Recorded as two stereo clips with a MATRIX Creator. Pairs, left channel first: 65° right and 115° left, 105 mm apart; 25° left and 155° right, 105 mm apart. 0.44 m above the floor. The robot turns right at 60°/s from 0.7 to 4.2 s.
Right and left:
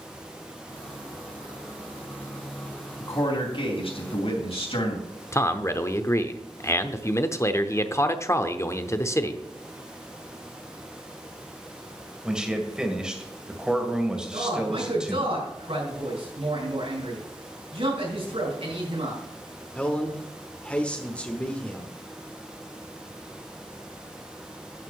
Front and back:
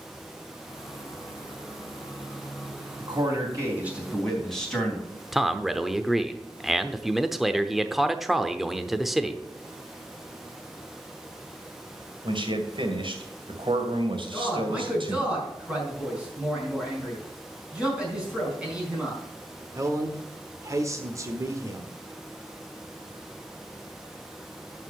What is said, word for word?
The coroner gazed at the witness sternly. Tom readily agreed, and a few minutes later he had caught a trolley going into the city. When she had finished, the courtroom was still as it dog, cried the voice, more and more angry. Jump at his throat and eat him up. Helen hastened to meet him.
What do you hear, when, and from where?
3.0 s a man speaking: 135° right, 3.5 m; by 5.1 s 60° right, 3.5 m
5.3 s a man speaking: 75° right, 0.8 m
12.2 s a man speaking: 165° right, 2.5 m
14.3 s a man speaking: 125° left, 4.5 m
19.8 s a man speaking: 135° right, 1.2 m